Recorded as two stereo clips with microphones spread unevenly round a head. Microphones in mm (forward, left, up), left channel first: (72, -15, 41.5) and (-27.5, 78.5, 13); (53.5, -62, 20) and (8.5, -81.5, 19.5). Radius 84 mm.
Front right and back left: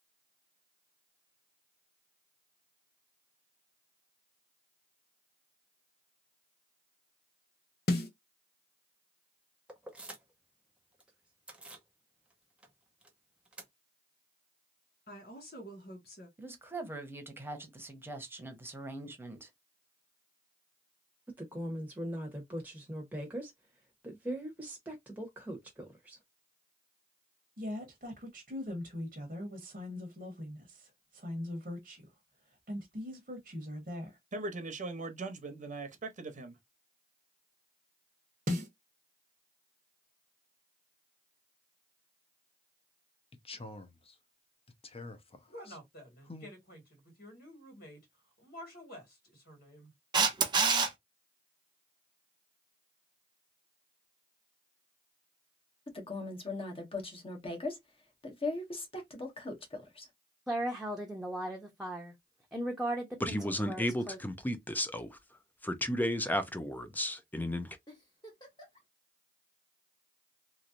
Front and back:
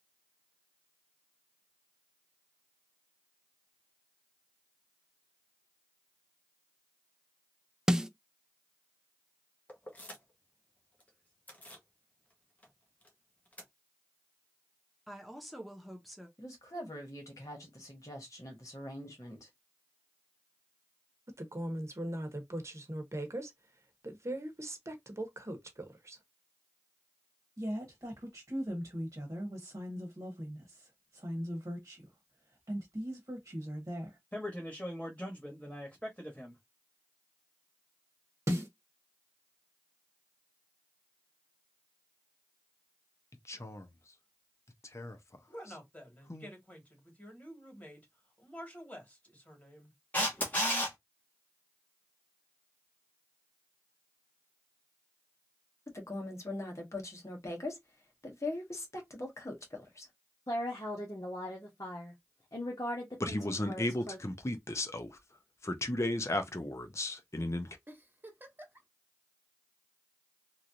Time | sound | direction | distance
7.9 | a snare drum | 80° right | 0.5 m
9.7 | keys jangling | 40° left | 0.6 m
15.1 | a woman speaking | 65° right | 1.0 m
16.4 | a woman speaking | 60° left | 0.9 m
21.3 | a woman speaking | 140° right | 0.9 m
27.6 | a woman speaking | straight behind | 0.9 m
34.3 | a man speaking | 105° left | 0.8 m
38.5 | a snare drum | 170° right | 0.8 m
43.3 | a man speaking | 10° left | 0.7 m
45.5 | a woman speaking | 30° right | 1.9 m
50.1 | a camera shutter | 75° left | 0.7 m
55.9 | a woman speaking | 10° left | 1.2 m
60.5 | a woman speaking | 50° left | 0.8 m
63.2 | a man speaking | 25° left | 0.5 m
67.9 | a giggle | 110° right | 1.2 m